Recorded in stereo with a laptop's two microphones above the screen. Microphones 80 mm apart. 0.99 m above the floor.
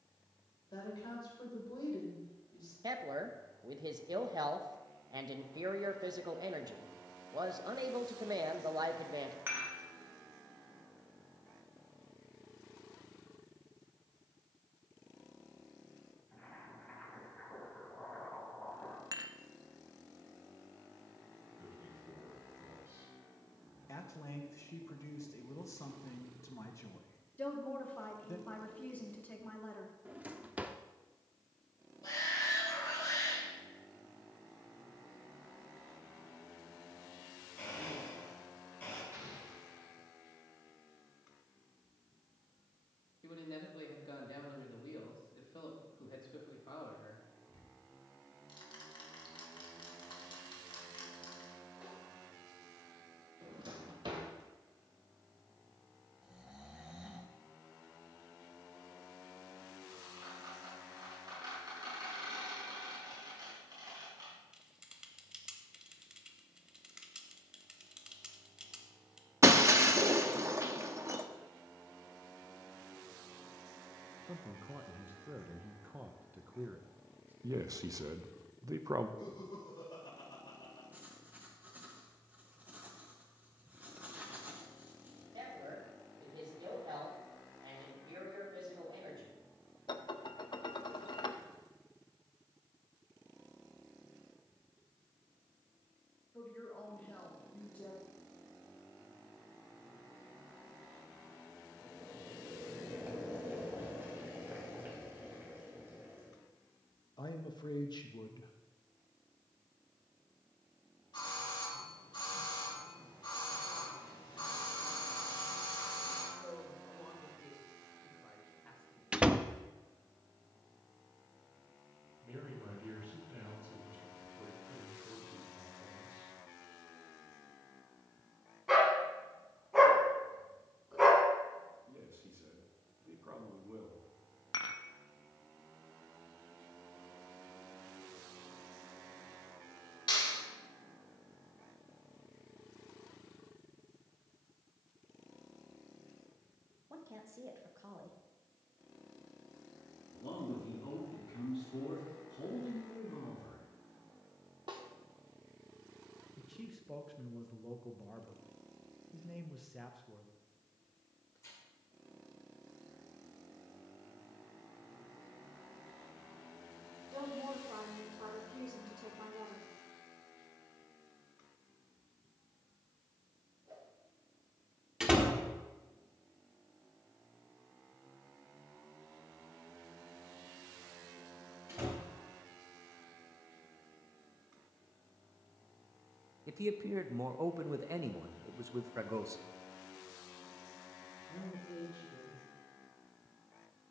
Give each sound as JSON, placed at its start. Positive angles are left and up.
{"t": 0.7, "sound": "a woman speaking", "side_deg": 65, "distance_m": 3.0}
{"t": 2.8, "sound": "a man speaking", "side_deg": -55, "distance_m": 0.7}
{"t": 9.5, "sound": "dishes clattering", "side_deg": -30, "distance_m": 1.4}
{"t": 16.3, "sound": "boiling", "side_deg": 10, "distance_m": 3.5}
{"t": 19.1, "sound": "dishes clattering", "side_deg": -50, "distance_m": 0.6}
{"t": 21.6, "sound": "a man speaking", "side_deg": -40, "distance_m": 5.5}
{"t": 23.9, "sound": "a man speaking", "side_deg": 40, "distance_m": 1.4}
{"t": 27.4, "sound": "a woman speaking", "side_deg": 20, "distance_m": 2.0}
{"t": 30.1, "sound": "a drawer", "side_deg": -20, "distance_m": 0.7}
{"t": 32.0, "sound": "a shout", "side_deg": 50, "distance_m": 4.5}
{"t": 37.6, "sound": "a blender", "side_deg": 20, "distance_m": 5.0}
{"t": 39.1, "sound": "an explosion", "side_deg": -45, "distance_m": 4.0}
{"t": 43.2, "sound": "a man speaking", "side_deg": 70, "distance_m": 2.5}
{"t": 47.5, "sound": "ticking", "side_deg": 70, "distance_m": 1.7}
{"t": 51.8, "sound": "a snare drum", "side_deg": -15, "distance_m": 5.0}
{"t": 53.4, "sound": "a drawer", "side_deg": -75, "distance_m": 1.7}
{"t": 56.2, "sound": "snoring", "side_deg": -10, "distance_m": 1.0}
{"t": 59.9, "sound": "a squeak", "side_deg": -60, "distance_m": 4.0}
{"t": 64.5, "sound": "typing on a keyboard", "side_deg": -10, "distance_m": 0.9}
{"t": 69.4, "sound": "breaking glass", "side_deg": -35, "distance_m": 0.8}
{"t": 74.3, "sound": "a man speaking", "side_deg": -25, "distance_m": 0.6}
{"t": 77.4, "sound": "a man speaking", "side_deg": -45, "distance_m": 0.6}
{"t": 79.2, "sound": "laughter", "side_deg": 65, "distance_m": 4.0}
{"t": 80.9, "sound": "writing", "side_deg": -20, "distance_m": 1.3}
{"t": 85.3, "sound": "a man speaking", "side_deg": -80, "distance_m": 5.5}
{"t": 89.9, "sound": "dishes clattering", "side_deg": 65, "distance_m": 0.6}
{"t": 96.3, "sound": "a woman speaking", "side_deg": 20, "distance_m": 2.5}
{"t": 101.8, "sound": "boiling", "side_deg": -30, "distance_m": 1.9}
{"t": 107.2, "sound": "a man speaking", "side_deg": 60, "distance_m": 0.9}
{"t": 111.1, "sound": "a doorbell", "side_deg": 60, "distance_m": 2.0}
{"t": 116.4, "sound": "a woman speaking", "side_deg": 15, "distance_m": 4.0}
{"t": 119.1, "sound": "a door slam", "side_deg": -15, "distance_m": 0.5}
{"t": 122.2, "sound": "a man speaking", "side_deg": -30, "distance_m": 4.5}
{"t": 128.7, "sound": "a dog barking", "side_deg": -5, "distance_m": 2.0}
{"t": 131.9, "sound": "a man speaking", "side_deg": -30, "distance_m": 2.5}
{"t": 134.5, "sound": "dishes clattering", "side_deg": 60, "distance_m": 0.7}
{"t": 140.1, "sound": "a clap", "side_deg": 70, "distance_m": 5.5}
{"t": 146.9, "sound": "a woman speaking", "side_deg": -35, "distance_m": 1.1}
{"t": 150.1, "sound": "a man speaking", "side_deg": 75, "distance_m": 3.0}
{"t": 154.7, "sound": "a snare drum", "side_deg": -70, "distance_m": 1.0}
{"t": 156.4, "sound": "a man speaking", "side_deg": 0, "distance_m": 0.6}
{"t": 161.3, "sound": "tearing paper", "side_deg": 40, "distance_m": 1.5}
{"t": 167.1, "sound": "a woman speaking", "side_deg": -70, "distance_m": 3.0}
{"t": 173.7, "sound": "a whoosh", "side_deg": -55, "distance_m": 6.0}
{"t": 175.0, "sound": "a door slam", "side_deg": -10, "distance_m": 2.0}
{"t": 181.7, "sound": "a door slam", "side_deg": -35, "distance_m": 4.0}
{"t": 186.5, "sound": "a man speaking", "side_deg": -40, "distance_m": 0.5}
{"t": 191.3, "sound": "a man speaking", "side_deg": 65, "distance_m": 2.0}